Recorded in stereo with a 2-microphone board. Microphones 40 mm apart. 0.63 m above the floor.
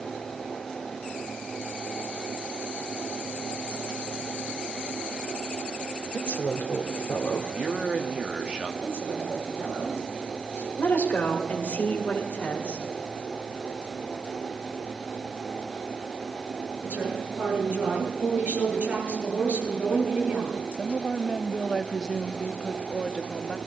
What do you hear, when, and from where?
6.1 s a woman speaking: 60° left (ahead or behind), 1.6 m
7.5 s a man speaking: 25° right (ahead or behind), 1.0 m
8.8 s a woman speaking: 85° right, 6.5 m
10.8 s a woman speaking: 50° left (ahead or behind), 2.5 m
16.8 s a woman speaking: 45° right (ahead or behind), 7.5 m
20.8 s a woman speaking: 15° left (ahead or behind), 0.6 m